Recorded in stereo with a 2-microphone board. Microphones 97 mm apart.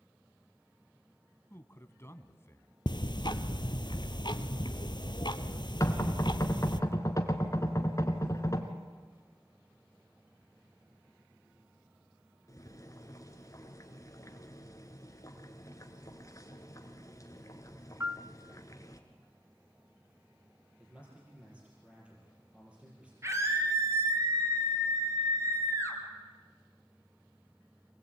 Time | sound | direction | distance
1.5 | a man speaking | 30° left (ahead or behind) | 1.3 m
2.9 | ticking | 60° left (ahead or behind) | 0.8 m
5.8 | knocking | 40° left (ahead or behind) | 2 m
12.5 | boiling | 35° left (ahead or behind) | 1.9 m
18.0 | a piano | 30° right (ahead or behind) | 0.7 m
20.8 | a man speaking | 15° right (ahead or behind) | 5 m
23.2 | a scream | 30° right (ahead or behind) | 4.5 m